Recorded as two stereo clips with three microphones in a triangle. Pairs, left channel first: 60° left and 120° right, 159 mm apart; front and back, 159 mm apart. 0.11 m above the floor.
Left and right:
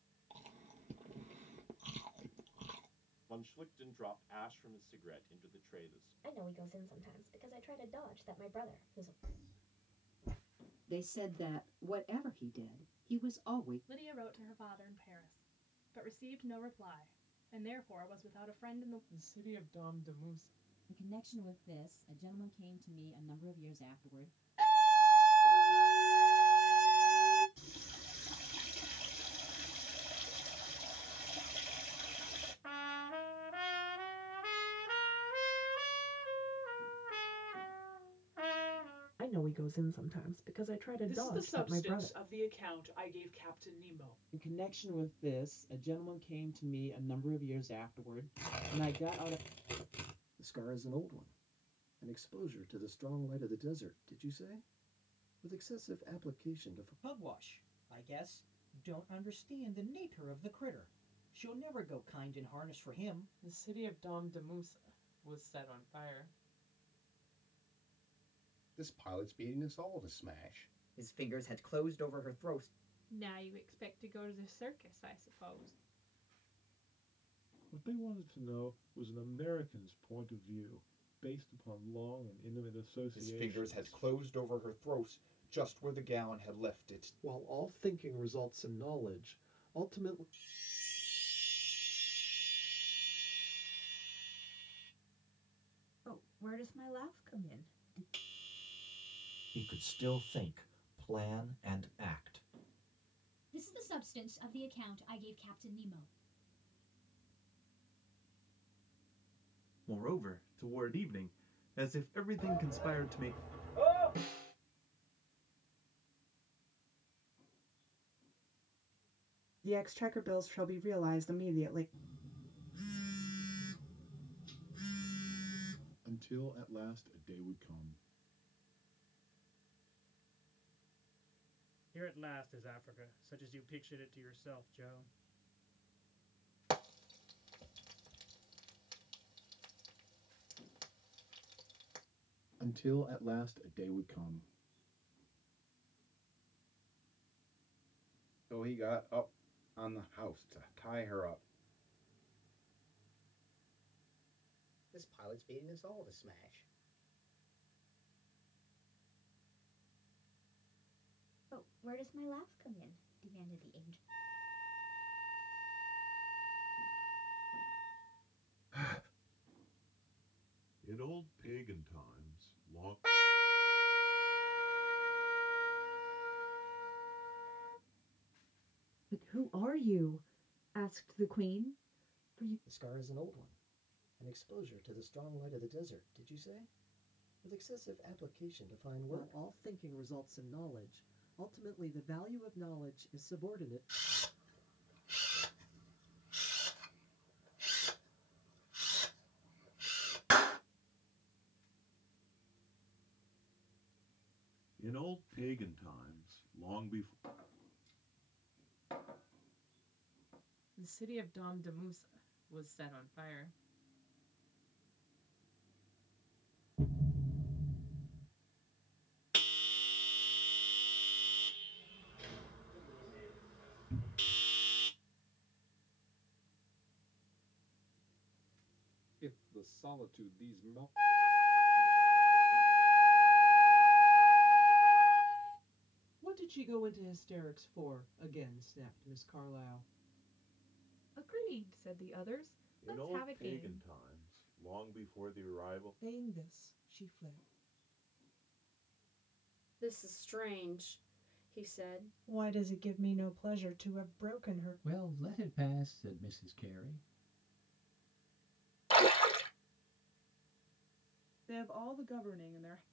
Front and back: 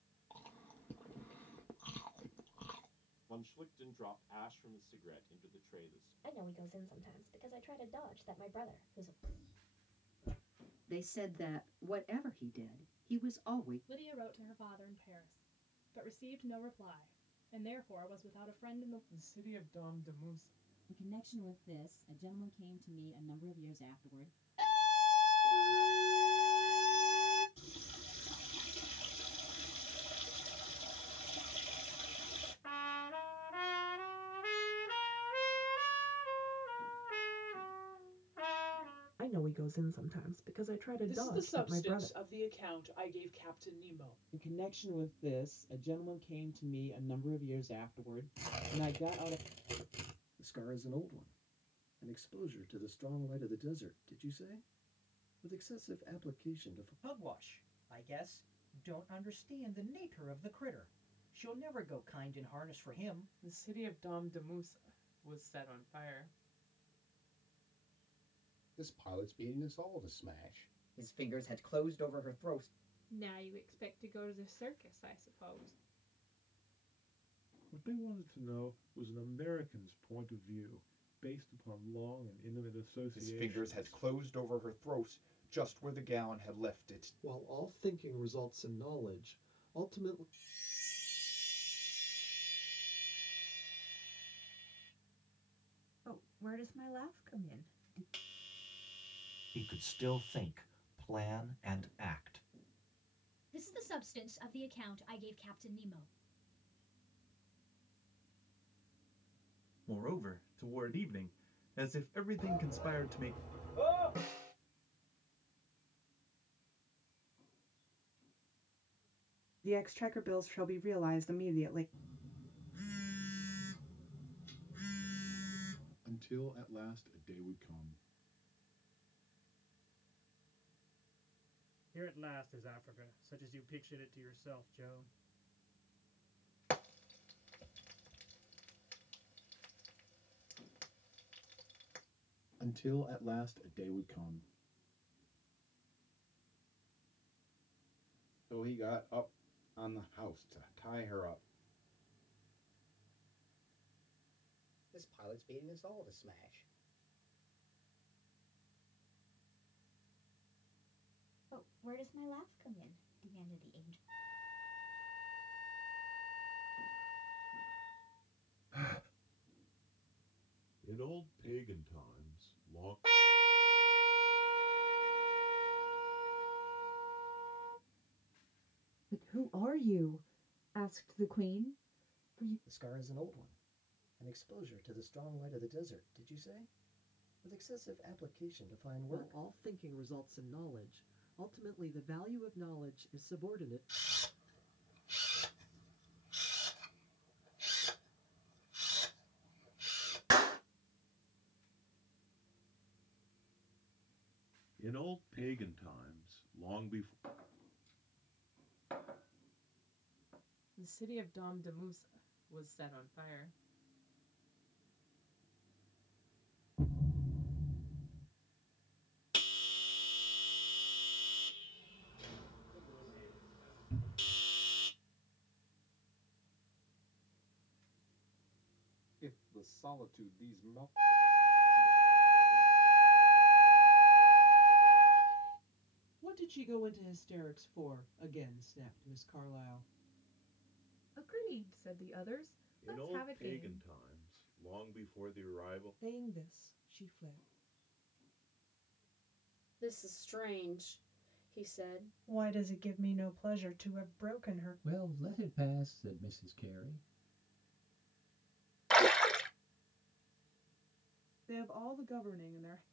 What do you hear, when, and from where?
0.3 s chewing: 80° right, 0.7 m
3.3 s a man speaking: 20° right, 1.4 m
6.2 s a woman speaking: 45° right, 1.8 m
9.2 s a whoosh: 50° right, 1.3 m
10.9 s a woman speaking: 115° right, 1.4 m
13.9 s a woman speaking: 15° right, 1.8 m
19.1 s a woman speaking: 65° right, 1.7 m
20.9 s a woman speaking: 5° left, 2 m
24.6 s a scream: 45° right, 2 m
27.6 s a running tap: 40° right, 1.7 m
32.6 s a trumpet: 45° right, 1.6 m
39.2 s a woman speaking: 130° left, 1.3 m
41.1 s a woman speaking: 50° right, 1.9 m
44.3 s a woman speaking: 35° right, 2 m
48.4 s tearing paper: 135° left, 0.8 m
50.4 s a man speaking: 60° right, 1.3 m
57.0 s a man speaking: 115° right, 2.0 m
63.4 s a woman speaking: 120° right, 1.9 m
68.8 s a man speaking: 35° right, 2.0 m
71.0 s a man speaking: 10° left, 1.2 m
73.1 s a woman speaking: 25° right, 1.7 m
77.7 s a man speaking: 50° left, 1.5 m
83.2 s a man speaking: 120° right, 1.6 m
87.2 s a man speaking: 15° right, 1.3 m
90.3 s a chime: 60° right, 0.7 m
96.0 s a woman speaking: 135° left, 1.3 m
98.1 s a bell: 95° right, 1.9 m
99.5 s a man speaking: 80° right, 1.6 m
103.5 s a woman speaking: 85° right, 1.8 m
109.9 s a man speaking: 25° left, 1.1 m
112.4 s a shout: 45° right, 1.9 m
114.2 s a snare drum: 110° right, 1.3 m
119.6 s a woman speaking: 65° right, 1.4 m
121.9 s a phone buzzing: 60° left, 0.7 m
126.0 s a man speaking: 70° right, 1.3 m
131.9 s a man speaking: 145° left, 1.1 m
136.7 s frying: 75° right, 1.6 m
142.6 s a man speaking: 50° right, 1.2 m
148.5 s a man speaking: 40° right, 1.6 m
154.9 s a man speaking: 20° right, 1.9 m
161.5 s a woman speaking: 10° left, 1.4 m
164.1 s a flute: 85° right, 1.4 m
168.7 s a gasp: 135° left, 1.6 m
170.8 s a man speaking: 40° right, 2.5 m
173.0 s a trumpet: 160° left, 1.1 m
179.1 s a woman speaking: 5° right, 1.2 m
182.7 s a man speaking: 120° right, 1.6 m
189.1 s a man speaking: 110° left, 1.2 m
193.9 s a camera shutter: 55° right, 2.5 m
200.3 s a clap: 170° left, 1.4 m
204.8 s a man speaking: 65° left, 1.6 m
207.2 s a clink: 70° left, 1.2 m
210.8 s a woman speaking: 35° right, 1.3 m
216.8 s a thud: 80° right, 1.1 m
219.3 s a bell: 10° right, 1.5 m
223.9 s a cupboard door: 55° right, 2 m
229.2 s a man speaking: 50° right, 1.3 m
231.0 s a flute: 155° left, 0.8 m
236.2 s a woman speaking: 60° right, 2.0 m
241.2 s a woman speaking: 35° left, 1.3 m
242.8 s a man speaking: 90° right, 1.8 m
246.0 s a woman speaking: 20° left, 1.9 m
249.8 s a woman speaking: 50° right, 1.9 m
252.3 s a woman speaking: 110° right, 1.7 m
254.8 s a man speaking: 165° left, 1.7 m
258.9 s a splash: 85° left, 0.6 m
261.5 s a woman speaking: 165° left, 1.5 m